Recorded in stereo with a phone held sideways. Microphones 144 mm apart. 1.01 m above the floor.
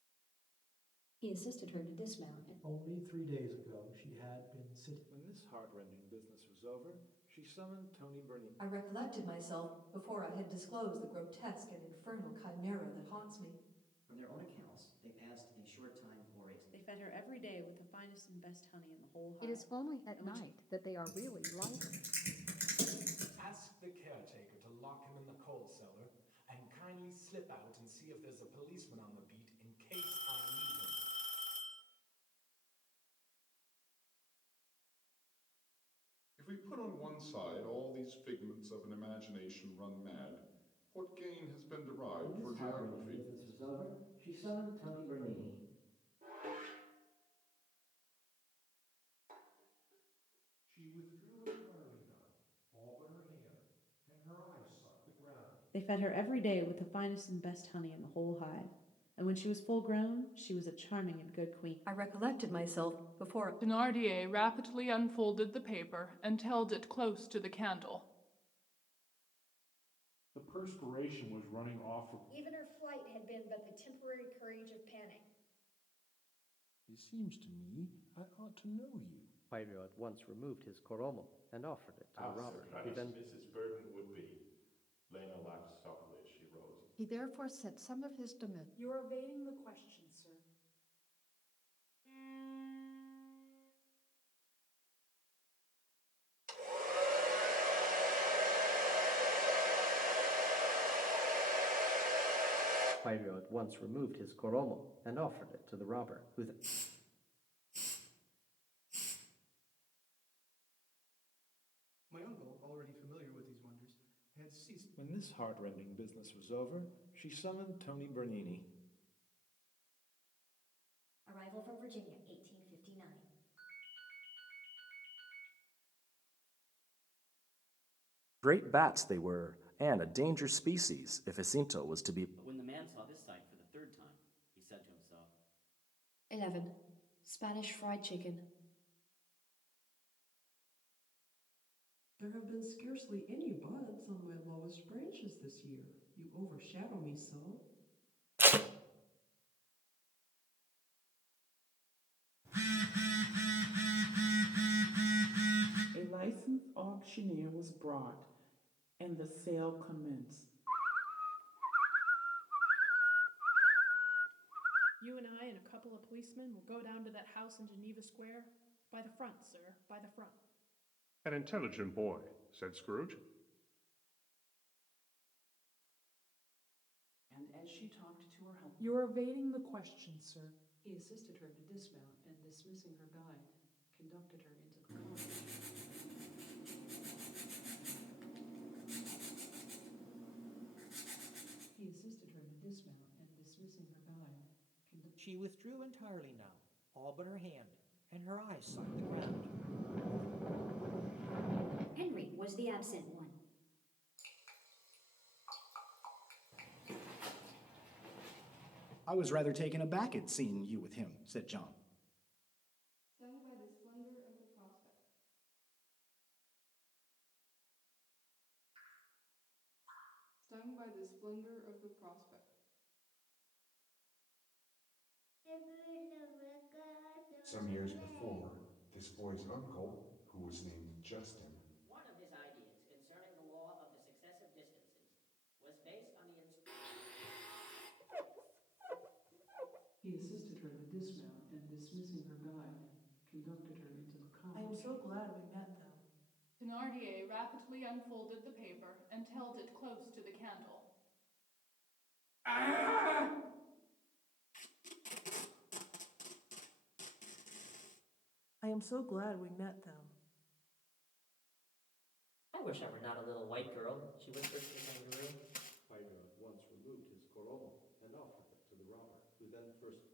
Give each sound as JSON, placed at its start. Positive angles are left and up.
{"t": 1.2, "sound": "a woman speaking", "side_deg": 40, "distance_m": 2.0}
{"t": 2.6, "sound": "a man speaking", "side_deg": -25, "distance_m": 3.0}
{"t": 5.1, "sound": "a man speaking", "side_deg": -55, "distance_m": 2.0}
{"t": 8.6, "sound": "a woman speaking", "side_deg": -35, "distance_m": 7.0}
{"t": 14.1, "sound": "a man speaking", "side_deg": -45, "distance_m": 10.0}
{"t": 16.7, "sound": "a woman speaking", "side_deg": 65, "distance_m": 1.6}
{"t": 19.4, "sound": "a woman speaking", "side_deg": 25, "distance_m": 0.6}
{"t": 21.1, "sound": "typing on a keyboard", "side_deg": -15, "distance_m": 5.0}
{"t": 23.4, "sound": "a man speaking", "side_deg": -90, "distance_m": 4.0}
{"t": 29.9, "sound": "a phone ringing", "side_deg": 60, "distance_m": 5.5}
{"t": 36.4, "sound": "a man speaking", "side_deg": 5, "distance_m": 4.5}
{"t": 42.2, "sound": "a man speaking", "side_deg": -25, "distance_m": 9.5}
{"t": 46.2, "sound": "dishes clattering", "side_deg": -70, "distance_m": 2.5}
{"t": 50.7, "sound": "a man speaking", "side_deg": -35, "distance_m": 9.0}
{"t": 55.7, "sound": "a woman speaking", "side_deg": 60, "distance_m": 0.9}
{"t": 61.9, "sound": "a woman speaking", "side_deg": -10, "distance_m": 1.5}
{"t": 63.6, "sound": "a woman speaking", "side_deg": 5, "distance_m": 1.1}
{"t": 70.3, "sound": "a man speaking", "side_deg": 40, "distance_m": 1.8}
{"t": 72.3, "sound": "a woman speaking", "side_deg": 70, "distance_m": 4.0}
{"t": 76.9, "sound": "a man speaking", "side_deg": 40, "distance_m": 1.0}
{"t": 79.5, "sound": "a man speaking", "side_deg": 10, "distance_m": 0.5}
{"t": 82.2, "sound": "a man speaking", "side_deg": 5, "distance_m": 7.0}
{"t": 87.0, "sound": "a woman speaking", "side_deg": -5, "distance_m": 1.1}
{"t": 88.8, "sound": "a woman speaking", "side_deg": 20, "distance_m": 3.5}
{"t": 92.0, "sound": "a violin", "side_deg": 5, "distance_m": 4.0}
{"t": 96.5, "sound": "a hair dryer", "side_deg": -85, "distance_m": 3.5}
{"t": 103.0, "sound": "a man speaking", "side_deg": -15, "distance_m": 1.0}
{"t": 106.6, "sound": "a hiss", "side_deg": -60, "distance_m": 5.5}
{"t": 112.1, "sound": "a man speaking", "side_deg": -80, "distance_m": 4.5}
{"t": 115.0, "sound": "a man speaking", "side_deg": 65, "distance_m": 1.4}
{"t": 121.3, "sound": "a woman speaking", "side_deg": -10, "distance_m": 8.5}
{"t": 123.6, "sound": "a ringtone", "side_deg": -10, "distance_m": 6.5}
{"t": 128.4, "sound": "a man speaking", "side_deg": -20, "distance_m": 0.5}
{"t": 132.4, "sound": "a man speaking", "side_deg": -80, "distance_m": 2.5}
{"t": 136.3, "sound": "a woman speaking", "side_deg": 80, "distance_m": 1.6}
{"t": 142.2, "sound": "a woman speaking", "side_deg": -75, "distance_m": 6.0}
{"t": 148.4, "sound": "tape being pulled", "side_deg": -15, "distance_m": 0.6}
{"t": 152.4, "sound": "a phone buzzing", "side_deg": -20, "distance_m": 5.5}
{"t": 155.9, "sound": "a woman speaking", "side_deg": -60, "distance_m": 1.4}
{"t": 160.7, "sound": "a bird", "side_deg": -5, "distance_m": 0.9}
{"t": 165.0, "sound": "a woman speaking", "side_deg": -70, "distance_m": 1.3}
{"t": 171.2, "sound": "a man speaking", "side_deg": -5, "distance_m": 0.8}
{"t": 177.3, "sound": "a woman speaking", "side_deg": -5, "distance_m": 6.5}
{"t": 178.8, "sound": "a woman speaking", "side_deg": -25, "distance_m": 1.2}
{"t": 180.8, "sound": "a woman speaking", "side_deg": 0, "distance_m": 4.0}
{"t": 184.9, "sound": "writing", "side_deg": 0, "distance_m": 7.0}
{"t": 191.8, "sound": "a woman speaking", "side_deg": 50, "distance_m": 4.5}
{"t": 195.2, "sound": "a man speaking", "side_deg": -50, "distance_m": 1.1}
{"t": 198.7, "sound": "snoring", "side_deg": -5, "distance_m": 5.0}
{"t": 202.0, "sound": "a woman speaking", "side_deg": -80, "distance_m": 2.5}
{"t": 204.2, "sound": "dripping", "side_deg": 20, "distance_m": 4.5}
{"t": 206.5, "sound": "footsteps", "side_deg": -10, "distance_m": 5.0}
{"t": 209.1, "sound": "a man speaking", "side_deg": 5, "distance_m": 1.1}
{"t": 213.1, "sound": "a woman speaking", "side_deg": -50, "distance_m": 6.5}
{"t": 218.8, "sound": "dripping", "side_deg": -40, "distance_m": 10.0}
{"t": 220.4, "sound": "a woman speaking", "side_deg": -25, "distance_m": 2.5}
{"t": 225.4, "sound": "singing", "side_deg": 10, "distance_m": 4.5}
{"t": 227.4, "sound": "a man speaking", "side_deg": 50, "distance_m": 4.0}
{"t": 231.8, "sound": "a man speaking", "side_deg": -50, "distance_m": 9.5}
{"t": 236.7, "sound": "a blender", "side_deg": 10, "distance_m": 4.0}
{"t": 238.0, "sound": "a squeak", "side_deg": -15, "distance_m": 1.0}
{"t": 240.0, "sound": "a woman speaking", "side_deg": 0, "distance_m": 9.5}
{"t": 244.5, "sound": "a woman speaking", "side_deg": -55, "distance_m": 8.5}
{"t": 246.6, "sound": "a woman speaking", "side_deg": -70, "distance_m": 4.5}
{"t": 252.4, "sound": "a shout", "side_deg": -10, "distance_m": 7.0}
{"t": 254.5, "sound": "tape being pulled", "side_deg": 65, "distance_m": 0.9}
{"t": 258.6, "sound": "a woman speaking", "side_deg": 15, "distance_m": 1.0}
{"t": 262.5, "sound": "a man speaking", "side_deg": 40, "distance_m": 5.0}
{"t": 264.3, "sound": "crumpling", "side_deg": 75, "distance_m": 1.2}
{"t": 265.9, "sound": "a man speaking", "side_deg": 60, "distance_m": 3.5}